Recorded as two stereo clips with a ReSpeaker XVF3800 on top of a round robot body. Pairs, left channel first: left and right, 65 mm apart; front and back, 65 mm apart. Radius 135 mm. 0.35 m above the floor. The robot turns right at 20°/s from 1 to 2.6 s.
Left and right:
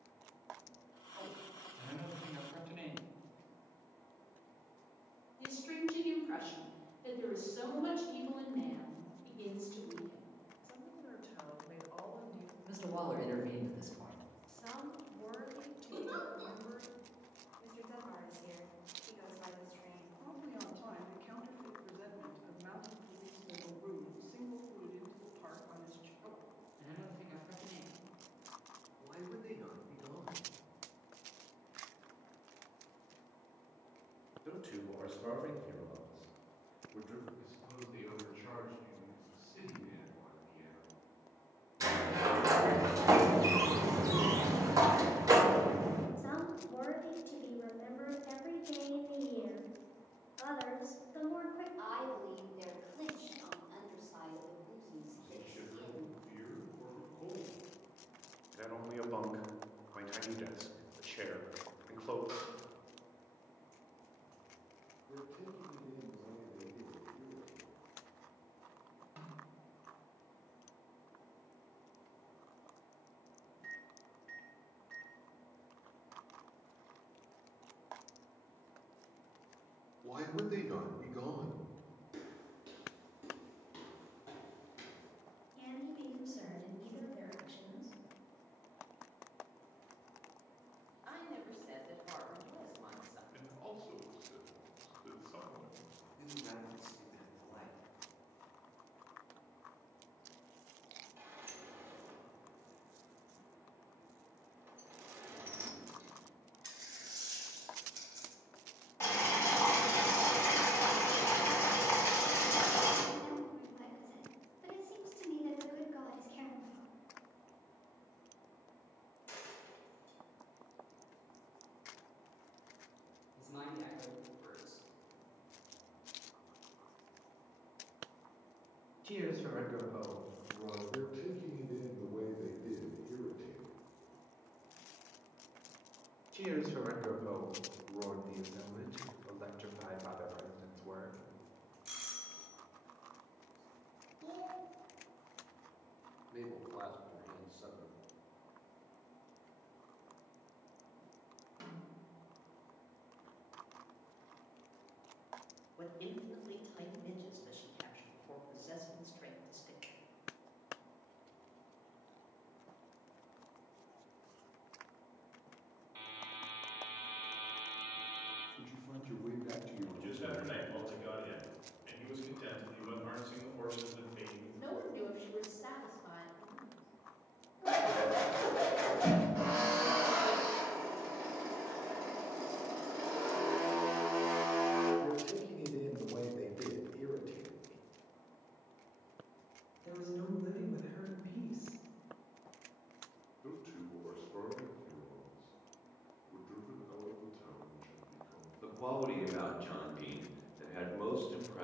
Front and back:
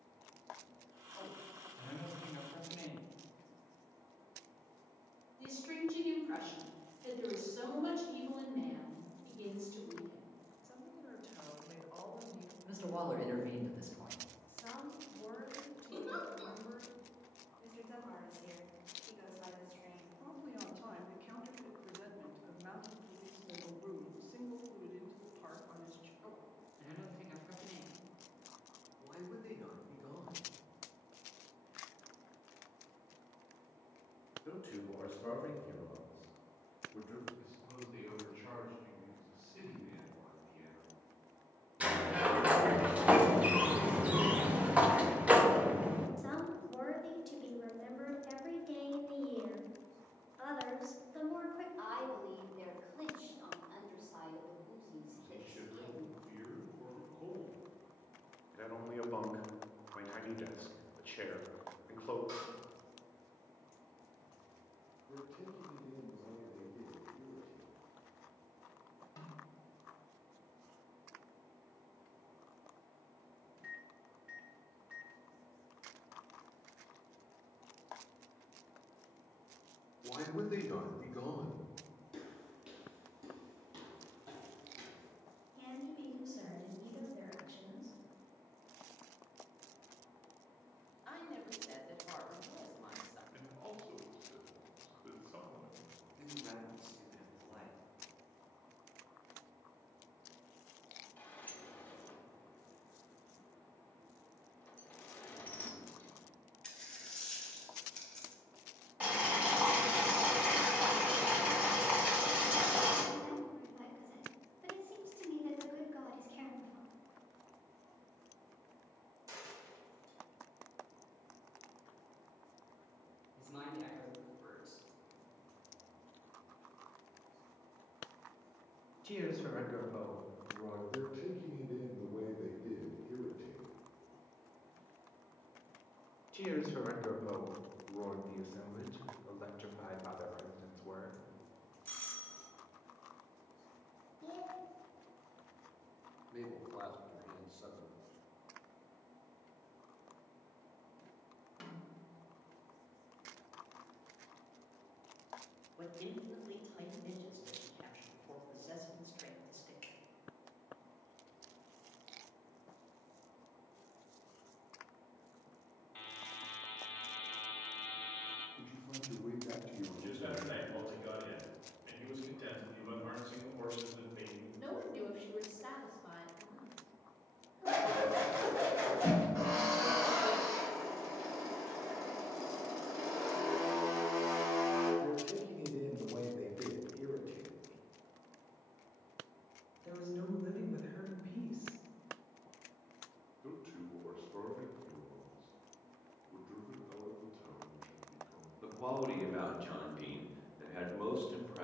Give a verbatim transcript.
The estranging impression that there is so much evil in man begins to weaken. Something in her tone made all the need. Mister Waller intervened at this point. Some worry to remember. Mister Dunbar is here. He goes by this train. Promptly on time, the counterfeit presentment of mounted police in maroon single-flued into the park on his ch- Oh, and another thing I forgot to name. Why would they not be gone? No two are starving heroes. We're driven. I suppose they overcharged you because the city didn't want the animal. Some worthy to be remembered every day in the year. Others, the more quick. I believe they're clinched on the underside of the boozie's thick skin. From fear or from cold? It had only a bunk, my tiny desk, a chair, and clothes. They're taking it in the way they did it here. Why would they not be gone? Can you be concerned in either of their actions? I never said that Barbara was my son. And also said once that someone... They would rather be stupid and polite. But it seems to me that the good God is caring for. His mind echoed with words. Cheers for Edgar Poe. Right, they're taking it in the way they did irritating. Cheers for Edgar Poe, roared the assemblage, electrified by the president's word. Mabel clasped her hands separately. What infinitely tiny ninjas does she capture before possessing the strength of a stick? Did you find your way back to your room? Just after nightfall, I got in, and he was content to leave unharnessing the horses and bathing. No one knew if she was satisfied or not. They're taking it in the way they did irritated me. There was no living with her in peace. No two are starving heroes. Were driven out of the town which had become... The quality about John Dean that had most impressed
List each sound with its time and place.
1.1 s a man speaking: 65° right, 1.2 m; by 3.1 s 35° right, 1.2 m
5.4 s a woman speaking: 145° left, 1.7 m
10.6 s a woman speaking: 75° left, 0.9 m
12.6 s a man speaking: 130° right, 1.3 m
14.5 s a woman speaking: 20° left, 0.9 m
15.9 s a giggle: 80° right, 1.3 m
17.6 s a woman speaking: 125° left, 1.0 m
20.2 s a woman speaking: 130° right, 1.0 m
26.2 s a man speaking: 100° right, 1.8 m
29.0 s a man speaking: 145° right, 1.8 m
34.5 s a man speaking: 20° right, 1.6 m
37.4 s a man speaking: 155° left, 1.7 m
41.8 s a sliding door: 110° right, 0.7 m
46.2 s a woman speaking: 90° left, 1.0 m
51.8 s a woman speaking: 120° right, 1.7 m
55.1 s a man speaking: 135° left, 1.2 m
58.5 s a man speaking: 15° right, 0.9 m
62.3 s a snare drum: straight behind, 2.0 m
65.1 s a man speaking: 125° right, 1.3 m
69.2 s a snare drum: 30° right, 0.8 m
73.6 s a microwave: 145° left, 1.0 m
80.0 s a man speaking: 65° right, 1.1 m
82.1 s footsteps: 85° right, 1.1 m; by 85.1 s 140° left, 1.8 m
85.6 s a woman speaking: 175° left, 1.9 m
91.0 s a woman speaking: 75° right, 0.9 m
93.3 s a man speaking: 165° right, 0.8 m
96.2 s a man speaking: 110° left, 1.3 m
101.2 s a sliding door: 55° right, 0.8 m
106.6 s a dropped coin: 80° right, 0.8 m
109.0 s boiling: 120° left, 1.6 m
113.1 s a woman speaking: 145° left, 1.7 m
119.3 s a dropped coin: 150° left, 1.1 m
123.4 s a man speaking: 115° left, 1.6 m
129.0 s a man speaking: 110° right, 1.2 m
130.9 s a man speaking: 160° right, 1.6 m
136.3 s a man speaking: 50° right, 1.0 m
141.8 s a doorbell: 25° right, 1.3 m
144.2 s a child speaking: 75° right, 0.7 m
146.3 s a man speaking: 125° right, 1.0 m
151.6 s a snare drum: 95° right, 1.0 m
155.8 s a man speaking: 140° left, 1.2 m
159.8 s a finger snap: 35° right, 1.3 m
165.9 s a buzzer: 65° right, 1.0 m
168.6 s a man speaking: 15° left, 1.4 m
169.9 s a man speaking: straight behind, 1.9 m
174.6 s a woman speaking: 115° left, 1.3 m
177.7 s scissors: 160° left, 1.6 m
179.3 s a drill: 140° right, 1.7 m
185.0 s a man speaking: 155° left, 0.9 m
189.8 s a woman speaking: 130° left, 2.0 m
193.4 s a man speaking: 140° left, 0.8 m
198.6 s a man speaking: 130° left, 0.8 m